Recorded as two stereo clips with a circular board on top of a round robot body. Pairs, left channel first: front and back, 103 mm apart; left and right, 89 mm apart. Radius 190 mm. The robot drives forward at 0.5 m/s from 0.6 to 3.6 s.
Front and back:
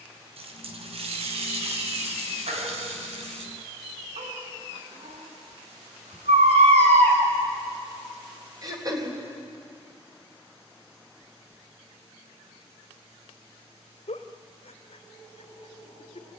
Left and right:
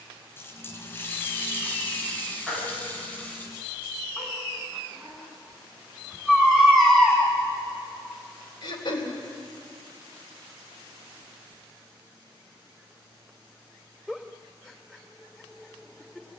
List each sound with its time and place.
0.4 s a running tap: 155° left, 2.5 m; by 3.5 s 165° left, 4 m
2.5 s a baby crying: straight behind, 5 m
8.6 s throat clearing: 125° left, 3.5 m
14.1 s a giggle: straight ahead, 2.5 m